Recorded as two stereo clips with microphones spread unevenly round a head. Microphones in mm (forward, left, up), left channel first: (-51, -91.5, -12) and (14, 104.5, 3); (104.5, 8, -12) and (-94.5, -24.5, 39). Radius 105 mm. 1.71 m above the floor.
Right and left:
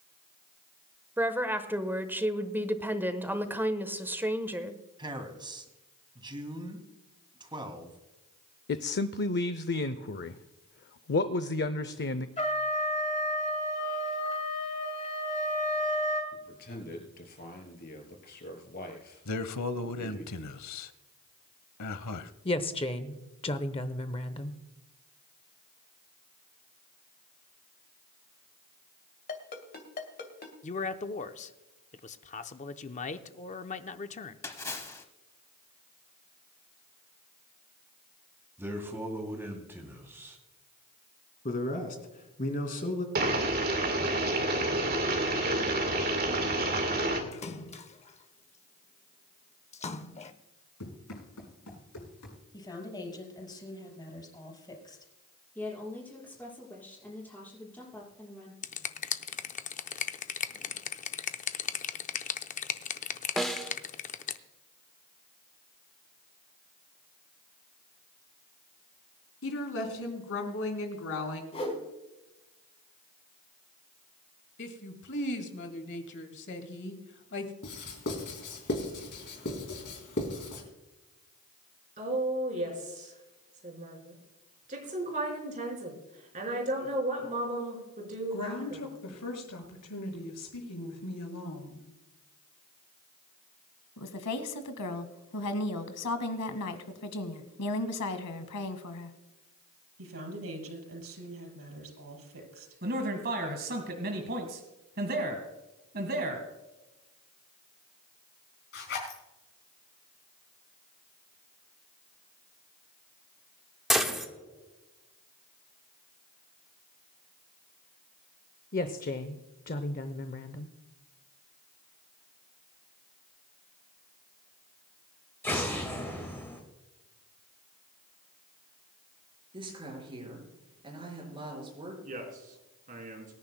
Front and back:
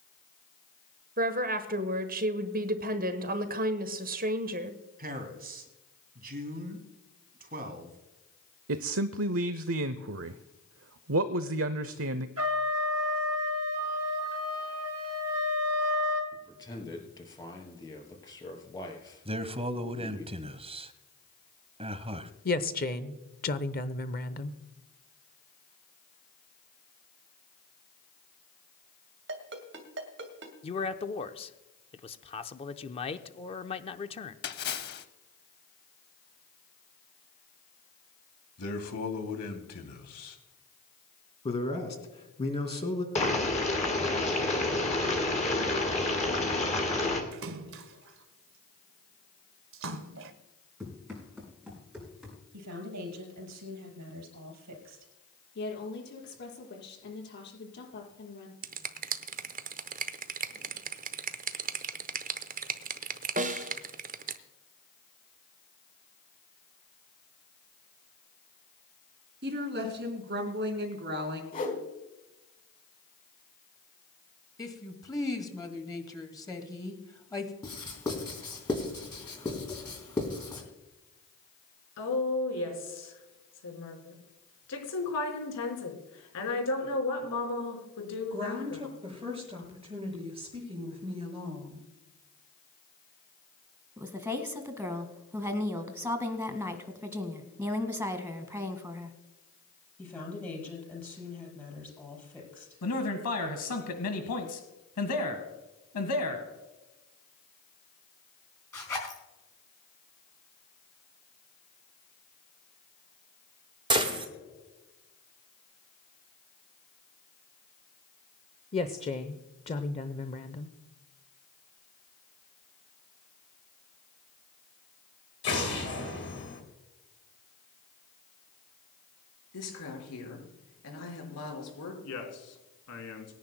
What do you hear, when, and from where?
1.2 s a woman speaking: 150° left, 1.1 m
5.0 s a man speaking: 140° left, 2.5 m
8.7 s a man speaking: 150° right, 0.5 m
12.4 s a trumpet: 165° right, 6 m
16.3 s a man speaking: 60° right, 3 m
19.2 s a man speaking: 105° right, 1.0 m
22.4 s a woman speaking: 40° right, 0.8 m
29.3 s a ringtone: 150° right, 2.5 m
30.6 s a man speaking: 60° right, 0.7 m
34.4 s a splash: 30° right, 1.0 m
38.6 s a man speaking: 10° right, 2.5 m
41.5 s a man speaking: 55° right, 2.5 m
43.1 s boiling: 70° left, 1.8 m
47.3 s a splash: 170° right, 0.9 m
50.8 s running footsteps: 90° right, 7.5 m
52.5 s a woman speaking: straight behind, 4.5 m
55.5 s a woman speaking: 25° right, 5 m
58.6 s a finger snap: 155° right, 0.7 m
63.4 s a snare drum: 160° left, 1.0 m
69.4 s a woman speaking: 130° right, 3.5 m
71.5 s a whoosh: 45° right, 4 m
74.6 s a woman speaking: 70° right, 2 m
77.6 s writing: 65° right, 3.5 m
82.0 s a woman speaking: 15° left, 5 m
88.3 s a woman speaking: 105° right, 6 m
94.0 s a woman speaking: 90° right, 1.8 m
100.0 s a woman speaking: 90° left, 5 m
102.8 s a man speaking: 25° left, 1.6 m
108.7 s a zipper: 70° right, 5 m
113.9 s a gunshot: 155° left, 1.2 m
118.7 s a woman speaking: 55° right, 0.7 m
125.4 s an explosion: 30° right, 2.5 m
129.5 s a woman speaking: 5° left, 5 m
132.0 s a man speaking: 15° left, 4 m